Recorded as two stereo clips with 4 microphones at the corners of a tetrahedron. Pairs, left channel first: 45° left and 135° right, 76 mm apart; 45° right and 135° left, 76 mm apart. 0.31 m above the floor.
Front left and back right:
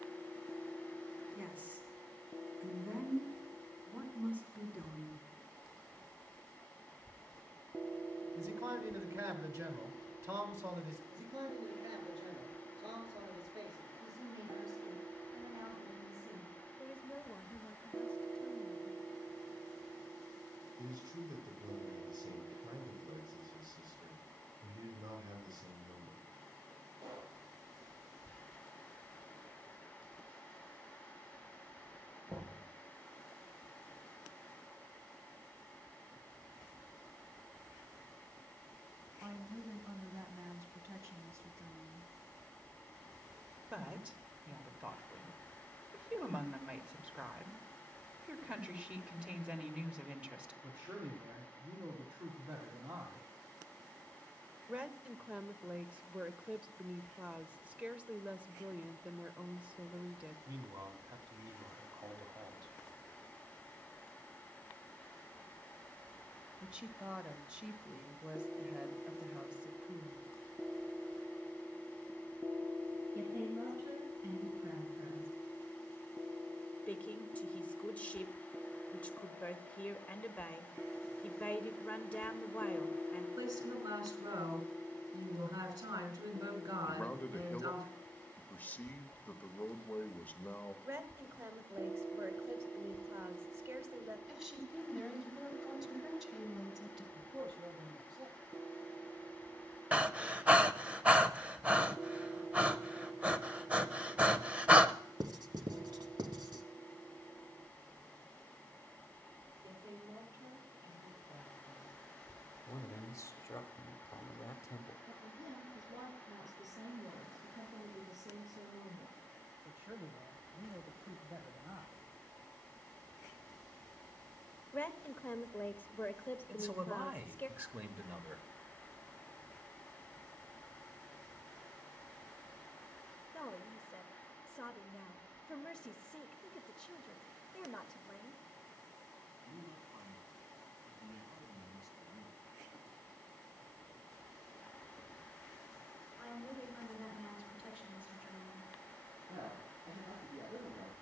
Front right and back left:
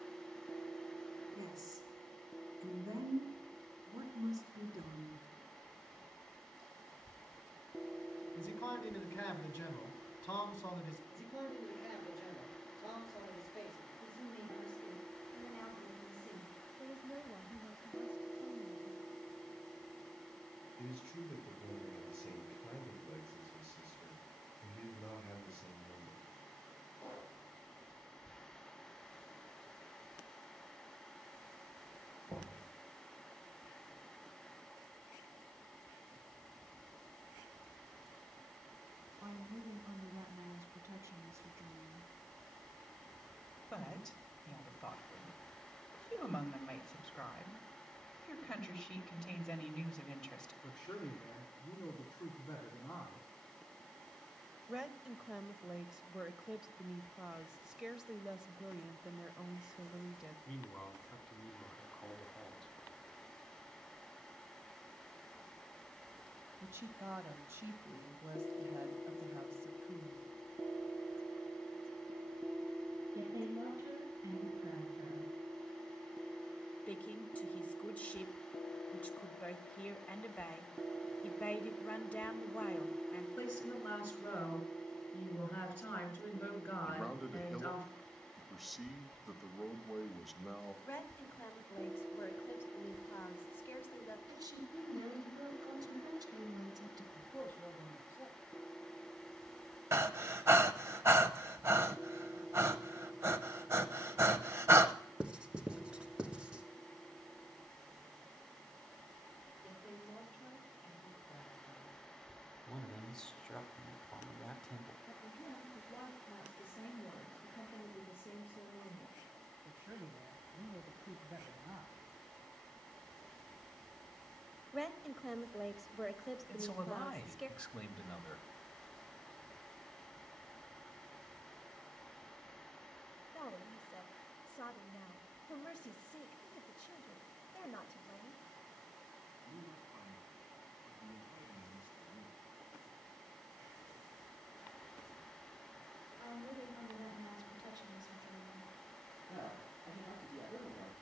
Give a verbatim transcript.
Yes. And then what must be done? As he climbed into the cab of the general, Tom saw that his As he climbed into the cab of the general, Tom saw that his face was you made her escape and are now here in the city. There is no one who might be best to terminate her. It is true that the brother had the same kind of legs as his sister, but he did not have the same number. I am living under that man's protection, Mister Germain. But, he added thoughtfully, a few among them might subscribe. If your country sheet contains any news of interest. But surely, Baron, you know the truth better than I. Red and Klamath lakes were eclipsed beneath clouds scarcely less brilliant than their own silvery dip. Meanwhile, Captain Nemo had called a halt. The chief god of chiefly was the head of the house of Ku. Yet they loved her and revered her, speaking to his good ship, which could both hear and obey, he bade it run down the whale, and placed in the last row, you will have time to invoke God. He rounded a hillock and perceived that the roadway was now. Red and Klamath lakes were eclipsed beneath clouds scarcely less. If she'd been there, you would have gone to revenge him, my detective. Of course, you're going to accept. One of them struck me upon the right temple. But for him, his wife pronounced the same words, accompanied with the same ceremonial. But surely, Baron, you know the truth better than I. Red and Klamath lakes were eclipsed beneath clouds. And so am I, scar- exclaimed another. Darling, he said, sobbing now, for mercy's sake, think of the children. They're not to blame. We will find them. We are hiding amongst the ruins. I am living under that man's protection, Mister Germain. Well, I should have to be, I don't know what.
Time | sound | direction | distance
1.4 | a woman speaking | 160° left | 3 m
8.3 | a man speaking | 105° right | 2 m
11.1 | a man speaking | 135° right | 6 m
14.0 | a woman speaking | 120° right | 3 m
16.8 | a woman speaking | 100° left | 0.9 m
20.8 | a man speaking | 120° right | 5.5 m
27.0 | a pop | 110° right | 7 m
32.3 | knocking | straight behind | 5.5 m
39.2 | a woman speaking | 175° left | 2.5 m
43.7 | a woman speaking | 105° right | 1.4 m
50.6 | a man speaking | 120° right | 2 m
54.7 | a woman speaking | 160° right | 0.8 m
60.5 | a man speaking | 125° right | 2.5 m
66.6 | a woman speaking | 160° left | 1.4 m
73.2 | a woman speaking | straight behind | 4 m
76.9 | a woman speaking | straight ahead | 1.1 m
83.4 | a woman speaking | 115° right | 4 m
86.8 | a man speaking | 45° left | 0.9 m
90.8 | a woman speaking | 95° right | 1.7 m
94.3 | a woman speaking | 140° left | 3 m
97.1 | a man speaking | 110° right | 9 m
99.9 | breathing | 160° left | 0.8 m
105.2 | writing | 150° right | 0.9 m
109.6 | a woman speaking | 135° right | 7.5 m
112.7 | a man speaking | 30° left | 1.2 m
115.1 | a woman speaking | 110° right | 6.5 m
119.7 | a man speaking | straight behind | 1.3 m
124.7 | a woman speaking | 40° left | 0.9 m
126.5 | a man speaking | 105° right | 1.1 m
133.3 | a woman speaking | 20° right | 0.9 m
139.4 | a man speaking | 160° right | 3 m
146.2 | a woman speaking | 155° left | 5 m
149.3 | a man speaking | 150° right | 6 m